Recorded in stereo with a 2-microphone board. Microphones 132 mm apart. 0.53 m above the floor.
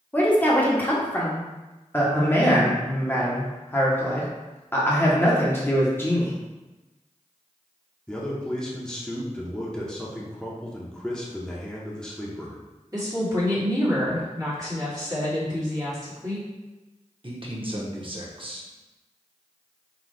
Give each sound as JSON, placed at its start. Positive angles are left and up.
{"t": 0.1, "sound": "a woman speaking", "side_deg": 15, "distance_m": 1.0}
{"t": 1.9, "sound": "a man speaking", "side_deg": 15, "distance_m": 0.8}
{"t": 8.1, "sound": "a man speaking", "side_deg": 5, "distance_m": 0.7}
{"t": 12.9, "sound": "a woman speaking", "side_deg": -30, "distance_m": 1.5}
{"t": 17.2, "sound": "a man speaking", "side_deg": -40, "distance_m": 0.9}